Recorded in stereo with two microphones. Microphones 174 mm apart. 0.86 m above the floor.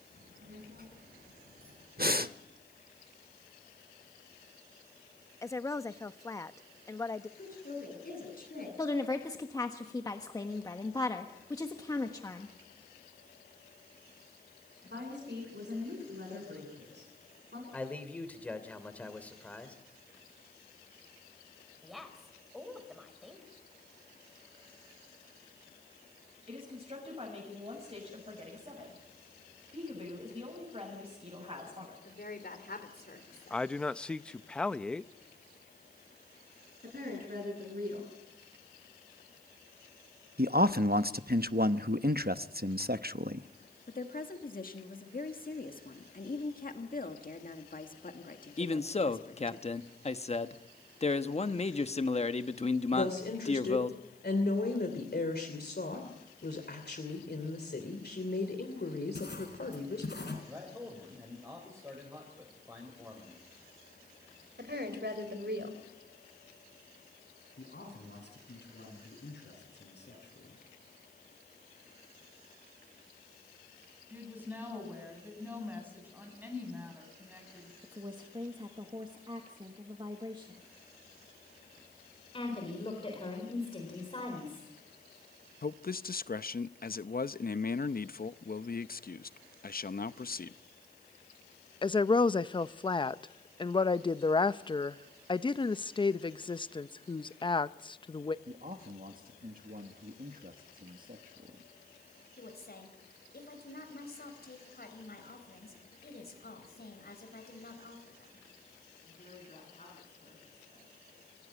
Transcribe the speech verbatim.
As I rose, I fell flat, and what I did... Children avert this catastrophe by exclaiming bread and butter, which is a counter-charm. By his feet was a neat leather briefcase. I leave you to judge how much I was surprised. Yes, all of them, I think. It is constructed by making one stitch and forgetting seven. Peekaboo is the only friend the mosquito has on it. A very bad habit, sir. I do not seek to palliate. Apparent rather than real. He often wants to pinch one who interests him sexually. But their present position was a very serious one, and even Captain Bill dared not advise Button-Bright to... Even so, Captain, I said, there is one major similarity between Dumont, Deerville... And knowing that the heir she sought was actually in the city, she made inquiries of her party respect. Rat told him, and off he started hotfoot to find the foreman. Apparent rather than real. He often wants to pinch one who interests him sexually. He was now aware that no message on any matter connected... Its whisperings had the hoarse accent of a vibration. Anthony looked at her an instant in silence. Hope this discretion, as it was in a manner needful, will be excused. I shall now proceed. As I rose, I fell flat, and what I did thereafter, I did in a state of existence whose acts to the wit... He often wants to pinch one who interests him sexually. He would say, if I do not myself take part in my offerings, it is all the same as if I did not offer.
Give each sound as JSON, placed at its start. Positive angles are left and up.
{"t": 0.1, "sound": "a child speaking", "side_deg": -65, "distance_m": 7.0}
{"t": 2.0, "sound": "breathing", "side_deg": -60, "distance_m": 0.8}
{"t": 5.4, "sound": "a woman speaking", "side_deg": 15, "distance_m": 0.7}
{"t": 7.4, "sound": "a woman speaking", "side_deg": 55, "distance_m": 9.0}
{"t": 8.8, "sound": "a woman speaking", "side_deg": 20, "distance_m": 1.4}
{"t": 14.8, "sound": "a woman speaking", "side_deg": -85, "distance_m": 9.0}
{"t": 17.7, "sound": "a man speaking", "side_deg": 10, "distance_m": 2.5}
{"t": 21.8, "sound": "a woman speaking", "side_deg": 0, "distance_m": 4.5}
{"t": 26.5, "sound": "a woman speaking", "side_deg": -35, "distance_m": 6.5}
{"t": 32.0, "sound": "a woman speaking", "side_deg": 60, "distance_m": 3.5}
{"t": 33.5, "sound": "a man speaking", "side_deg": 5, "distance_m": 0.6}
{"t": 36.8, "sound": "a woman speaking", "side_deg": -55, "distance_m": 9.5}
{"t": 40.4, "sound": "a man speaking", "side_deg": -65, "distance_m": 0.8}
{"t": 43.9, "sound": "a woman speaking", "side_deg": 55, "distance_m": 1.9}
{"t": 48.6, "sound": "a man speaking", "side_deg": 40, "distance_m": 1.0}
{"t": 52.9, "sound": "a woman speaking", "side_deg": 70, "distance_m": 3.0}
{"t": 59.1, "sound": "writing", "side_deg": 80, "distance_m": 5.0}
{"t": 60.5, "sound": "a man speaking", "side_deg": -15, "distance_m": 5.0}
{"t": 64.6, "sound": "a woman speaking", "side_deg": -75, "distance_m": 4.0}
{"t": 67.6, "sound": "a man speaking", "side_deg": 80, "distance_m": 7.5}
{"t": 74.1, "sound": "a woman speaking", "side_deg": -10, "distance_m": 7.5}
{"t": 77.8, "sound": "a woman speaking", "side_deg": -25, "distance_m": 1.5}
{"t": 82.3, "sound": "a woman speaking", "side_deg": 30, "distance_m": 4.0}
{"t": 85.6, "sound": "a man speaking", "side_deg": 60, "distance_m": 0.7}
{"t": 91.8, "sound": "a woman speaking", "side_deg": 30, "distance_m": 0.6}
{"t": 98.5, "sound": "a man speaking", "side_deg": -55, "distance_m": 1.6}
{"t": 102.4, "sound": "a woman speaking", "side_deg": 65, "distance_m": 4.0}
{"t": 109.0, "sound": "a woman speaking", "side_deg": 40, "distance_m": 9.0}